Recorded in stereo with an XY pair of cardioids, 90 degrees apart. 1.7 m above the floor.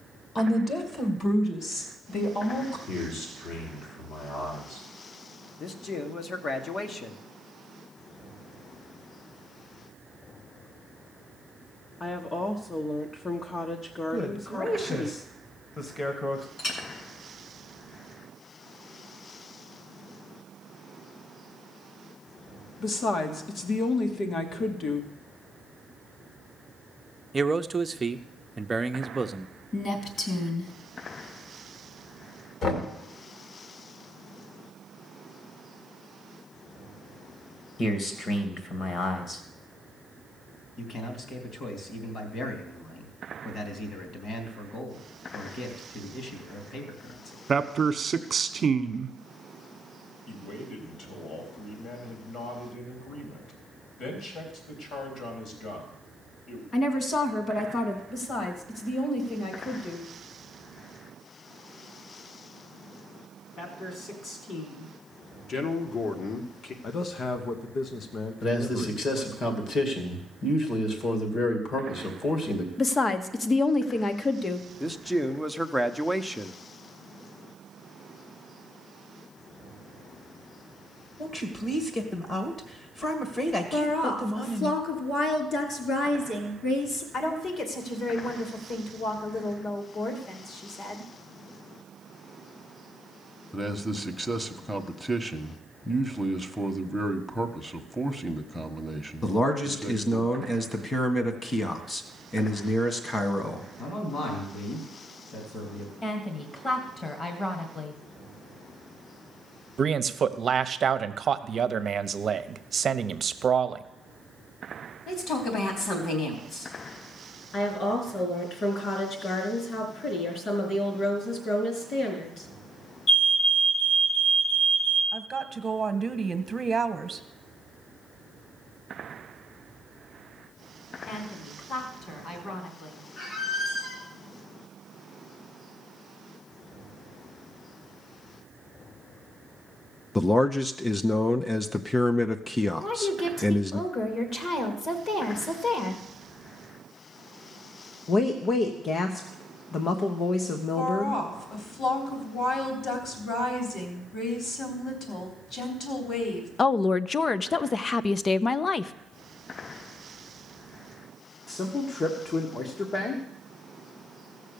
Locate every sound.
0.3 s a woman speaking: 50° left, 1.8 m; by 2.8 s 70° left, 4 m
2.9 s a man speaking: 70° left, 5.5 m
5.6 s a man speaking: 60° left, 1.6 m
12.0 s a woman speaking: 35° left, 1.2 m
14.1 s a man speaking: 35° left, 1.6 m
16.6 s a clink: 65° left, 3 m
22.8 s a woman speaking: 65° left, 1.8 m
27.3 s a man speaking: 20° right, 0.8 m
29.7 s a woman speaking: 60° left, 3 m
32.6 s knocking: 60° left, 2.5 m
37.8 s a man speaking: 55° left, 2.5 m
40.8 s a man speaking: 60° left, 3 m
47.5 s a man speaking: 40° right, 1.2 m
50.3 s a man speaking: 70° left, 3.5 m
56.7 s a woman speaking: 50° left, 2.5 m
58.1 s a woman speaking: 65° left, 3 m
63.6 s a man speaking: 65° left, 3.5 m
65.5 s a man speaking: 55° left, 1.7 m
66.8 s a man speaking: 60° left, 1.1 m
68.4 s a man speaking: 65° left, 2.5 m
72.8 s a woman speaking: 40° left, 1.2 m
74.8 s a man speaking: 10° left, 1.0 m
81.2 s a woman speaking: 45° left, 1.8 m
83.7 s a woman speaking: 60° left, 3.5 m
87.1 s a woman speaking: 65° left, 2.5 m
93.5 s a man speaking: 5° left, 1.3 m
99.2 s a man speaking: 35° left, 1.7 m
103.8 s a man speaking: 70° left, 4 m
106.0 s a woman speaking: 40° left, 1.7 m
109.8 s a man speaking: 45° right, 0.9 m
115.1 s a man speaking: 70° left, 4 m
117.5 s a woman speaking: 65° left, 4 m
123.1 s a fire alarm: 70° left, 4.5 m
125.1 s a woman speaking: 30° right, 1.4 m
131.1 s a woman speaking: 70° left, 4 m
133.2 s a squeak: 60° left, 3 m
140.2 s a man speaking: 30° left, 0.6 m
142.8 s a woman speaking: 60° left, 2.5 m
148.1 s a woman speaking: 60° left, 1.1 m
150.8 s a woman speaking: 70° left, 3.5 m
156.6 s a woman speaking: 45° left, 0.6 m
161.5 s a man speaking: 50° left, 1.5 m